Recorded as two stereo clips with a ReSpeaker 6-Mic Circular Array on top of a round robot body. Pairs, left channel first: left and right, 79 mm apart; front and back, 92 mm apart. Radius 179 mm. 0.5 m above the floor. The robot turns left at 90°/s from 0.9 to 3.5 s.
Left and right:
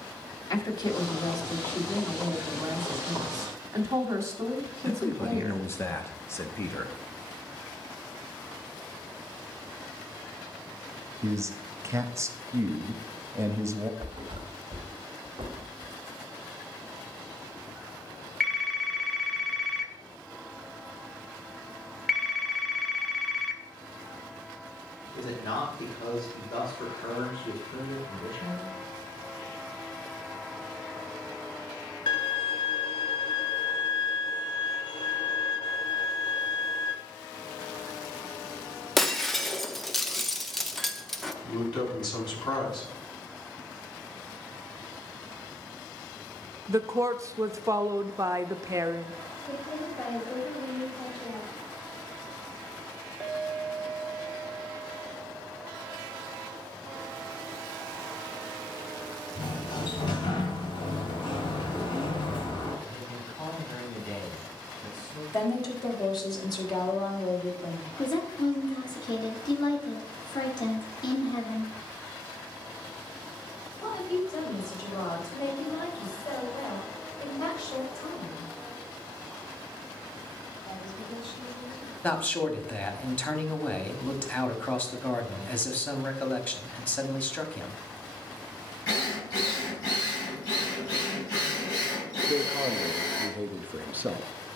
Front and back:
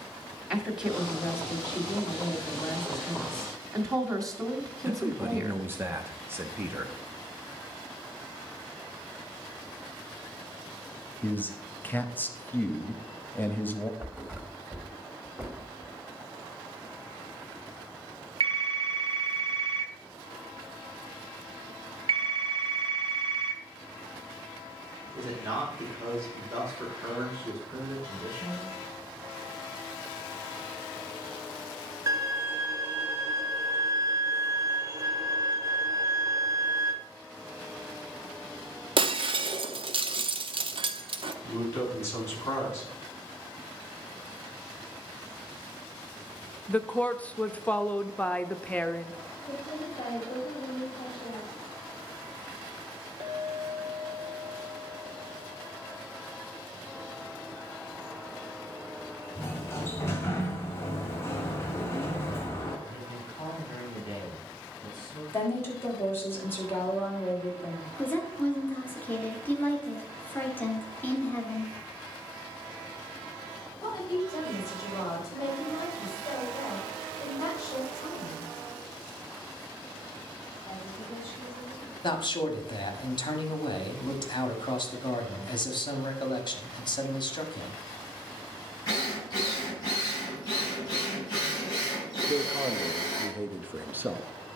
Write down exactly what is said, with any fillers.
After Kit was arrested, she gave away the Glasses house and told her a story. Everybody knows that, said Peter. His cat's feud and his... Is it not because he thus returns to his primitive condition? You looked up in some surprise. The corpse was followed by the parent. Then they took their horses and Sir Galaron rode with them. Cosette was intoxicated, delighted, frightened, in heaven. What have you done, Mister Gerard, to make you like you so well in that short time? Stopped short at that, and turning away, looked out across the garden as if some recollection had suddenly struck him. Bill Conway, he hated for himself,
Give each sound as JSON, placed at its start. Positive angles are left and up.
{"t": 0.5, "sound": "a woman speaking", "azimuth_deg": 95, "distance_m": 2.0}
{"t": 4.8, "sound": "a man speaking", "azimuth_deg": 130, "distance_m": 1.2}
{"t": 11.2, "sound": "a man speaking", "azimuth_deg": -60, "distance_m": 1.3}
{"t": 14.0, "sound": "a thud", "azimuth_deg": -110, "distance_m": 1.5}
{"t": 18.4, "sound": "a phone ringing", "azimuth_deg": -175, "distance_m": 1.2}
{"t": 25.1, "sound": "a man speaking", "azimuth_deg": 115, "distance_m": 2.5}
{"t": 32.1, "sound": "a violin", "azimuth_deg": 120, "distance_m": 0.8}
{"t": 39.0, "sound": "breaking glass", "azimuth_deg": 180, "distance_m": 0.9}
{"t": 41.4, "sound": "a man speaking", "azimuth_deg": 60, "distance_m": 4.5}
{"t": 46.7, "sound": "a woman speaking", "azimuth_deg": -65, "distance_m": 1.0}
{"t": 49.5, "sound": "a woman speaking", "azimuth_deg": 35, "distance_m": 2.5}
{"t": 53.2, "sound": "a clink", "azimuth_deg": 170, "distance_m": 1.5}
{"t": 59.4, "sound": "a sliding door", "azimuth_deg": 65, "distance_m": 1.5}
{"t": 62.9, "sound": "a man speaking", "azimuth_deg": 45, "distance_m": 4.5}
{"t": 65.3, "sound": "a woman speaking", "azimuth_deg": 65, "distance_m": 3.5}
{"t": 68.0, "sound": "a woman speaking", "azimuth_deg": 70, "distance_m": 1.7}
{"t": 73.8, "sound": "a woman speaking", "azimuth_deg": 50, "distance_m": 4.0}
{"t": 80.6, "sound": "a woman speaking", "azimuth_deg": 65, "distance_m": 5.0}
{"t": 82.0, "sound": "a man speaking", "azimuth_deg": 25, "distance_m": 1.9}
{"t": 88.9, "sound": "a drill", "azimuth_deg": 45, "distance_m": 6.0}
{"t": 92.3, "sound": "a man speaking", "azimuth_deg": -130, "distance_m": 0.9}